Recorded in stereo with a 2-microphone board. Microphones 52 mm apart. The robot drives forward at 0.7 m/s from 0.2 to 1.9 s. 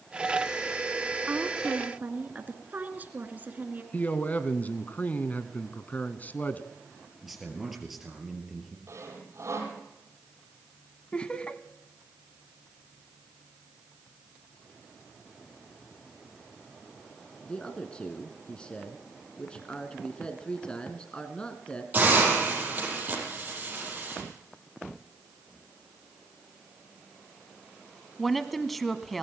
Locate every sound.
1.3 s a woman speaking: 40° right (ahead or behind), 2 m; by 3.8 s 35° right (ahead or behind), 2.5 m
3.9 s a man speaking: 35° left (ahead or behind), 1.3 m
7.2 s a man speaking: 5° right (ahead or behind), 3.5 m
8.9 s sawing: 70° right (ahead or behind), 5.5 m
11.1 s laughter: 20° left (ahead or behind), 1.2 m
17.4 s a man speaking: 20° left (ahead or behind), 1.7 m
21.9 s a hiss: 35° right (ahead or behind), 6.5 m
28.2 s a woman speaking: 5° left (ahead or behind), 1.1 m